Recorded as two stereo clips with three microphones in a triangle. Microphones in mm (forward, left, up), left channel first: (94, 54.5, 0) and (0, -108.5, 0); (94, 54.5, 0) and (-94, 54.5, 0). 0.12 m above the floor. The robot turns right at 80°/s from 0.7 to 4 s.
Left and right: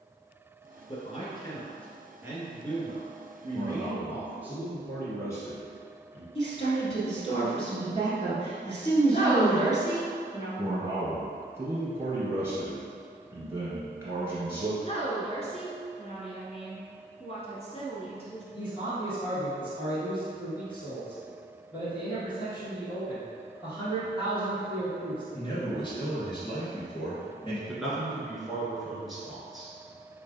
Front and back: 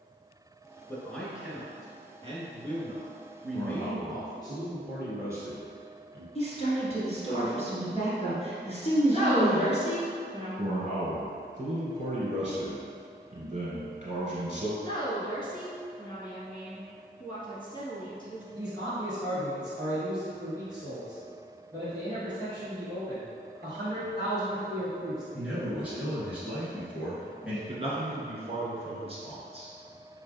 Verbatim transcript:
But I cannot and will not remain in office. What little party you hosting? He started to the store for some tobacco as soon as you Hello, were. Darcy. You know, Or Olive. The little party you hosting? And then Tarjan Silk? Hello, Darcy. You know the young man. He walked out steadily into the door. These obvious arguments are elusive for weak souls, but if the inner perception be open, a hundred thousand clear proofs. He never was ill in his life before, and But nothing could be farther from his thoughts.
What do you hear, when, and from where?
0.9 s a man speaking: 65° left, 1.3 m; by 4.5 s 50° right, 1.3 m
3.5 s a man speaking: 80° left, 1.5 m; by 6.2 s 120° left, 1.5 m
6.3 s a woman speaking: 25° left, 1.4 m
9.1 s a woman speaking: 35° left, 1.6 m
10.6 s a man speaking: 175° left, 1.7 m
14.8 s a woman speaking: 40° left, 1.3 m
18.5 s a man speaking: 120° left, 1.8 m
25.3 s a man speaking: 100° left, 1.5 m
27.7 s a man speaking: 150° left, 1.2 m